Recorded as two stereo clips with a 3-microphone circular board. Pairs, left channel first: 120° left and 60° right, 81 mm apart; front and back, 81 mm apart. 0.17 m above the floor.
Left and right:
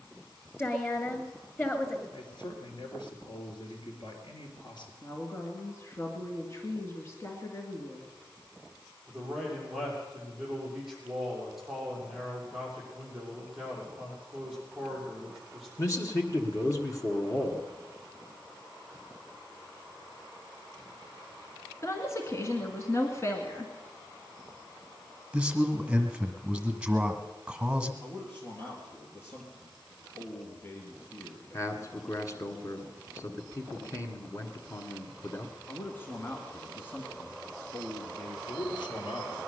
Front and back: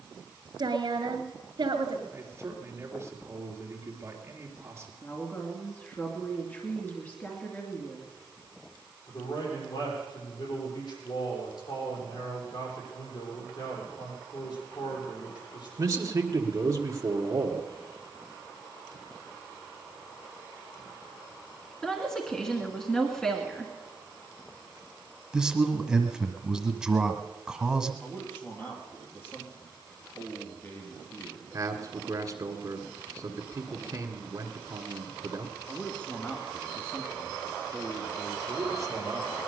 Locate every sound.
0.6 s a woman speaking: straight behind, 2 m
2.1 s a man speaking: 125° left, 3 m
5.0 s a woman speaking: 65° left, 2.5 m
9.1 s a man speaking: 30° left, 6.5 m
15.8 s a man speaking: 155° left, 1.7 m
21.8 s a woman speaking: 80° left, 1.5 m
25.3 s a man speaking: 115° right, 1.2 m
28.0 s a man speaking: 60° left, 4 m
31.5 s a man speaking: 155° left, 1.6 m
35.7 s a man speaking: 70° left, 1.6 m
38.5 s a man speaking: 135° left, 3 m